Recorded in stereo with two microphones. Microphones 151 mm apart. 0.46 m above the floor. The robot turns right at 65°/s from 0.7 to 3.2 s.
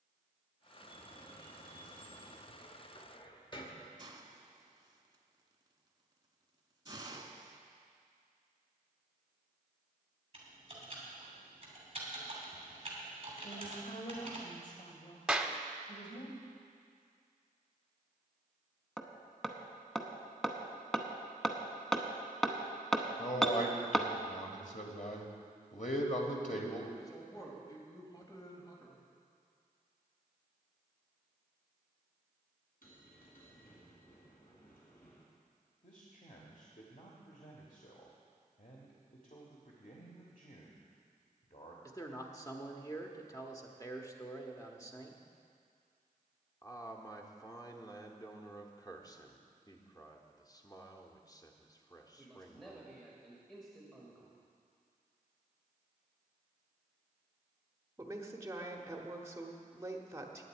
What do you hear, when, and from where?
0.8 s a squeak: 15° right, 5.5 m; by 2.4 s 90° left, 5.5 m
2.5 s a cupboard door: 45° left (ahead or behind), 1.2 m; by 3.9 s 35° left (ahead or behind), 1.2 m
4.0 s a hiss: 30° right (ahead or behind), 1.0 m
10.3 s typing on a keyboard: 40° right (ahead or behind), 3 m
13.4 s a woman speaking: 60° left (ahead or behind), 2.5 m
15.3 s a clap: 5° right (ahead or behind), 0.7 m
19.0 s hammering: 5° left (ahead or behind), 0.9 m
23.2 s a man speaking: 60° left (ahead or behind), 1.6 m
27.0 s a man speaking: 25° left (ahead or behind), 2.5 m
32.8 s a bell: 75° left (ahead or behind), 3.5 m
35.8 s a man speaking: 60° left (ahead or behind), 1.4 m
41.8 s a man speaking: 25° left (ahead or behind), 1.1 m
46.6 s a man speaking: 25° left (ahead or behind), 1.1 m
52.2 s a man speaking: centre (ahead or behind), 1.7 m
58.0 s a woman speaking: 20° right (ahead or behind), 1.1 m